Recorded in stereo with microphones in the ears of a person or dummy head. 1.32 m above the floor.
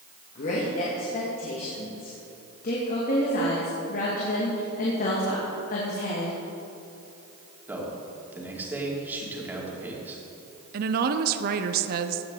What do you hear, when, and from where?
0.3 s a woman speaking: 45° left (ahead or behind), 1.7 m
2.6 s a woman speaking: 50° left (ahead or behind), 2.0 m
7.7 s a man speaking: 10° right (ahead or behind), 2.5 m
10.7 s a woman speaking: 50° right (ahead or behind), 0.6 m